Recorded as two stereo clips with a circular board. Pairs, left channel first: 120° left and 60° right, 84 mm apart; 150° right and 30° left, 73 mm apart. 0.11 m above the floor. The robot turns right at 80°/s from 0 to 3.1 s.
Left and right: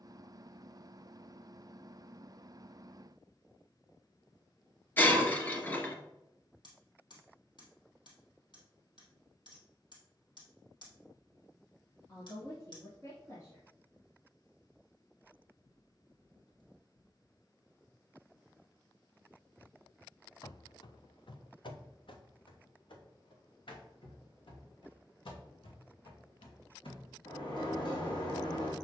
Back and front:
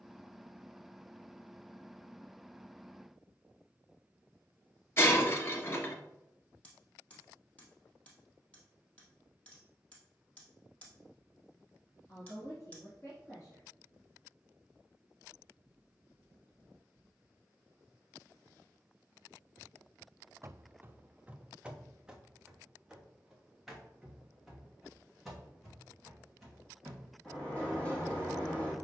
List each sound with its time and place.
5.0 s breaking glass: 175° left, 1.2 m
6.6 s hammering: 140° left, 2.5 m
12.1 s a woman speaking: 165° left, 3 m
15.2 s footsteps: 145° left, 1.4 m
20.4 s running footsteps: 75° left, 0.5 m; by 27.1 s 120° left, 4.5 m
27.2 s a sliding door: 140° left, 3.5 m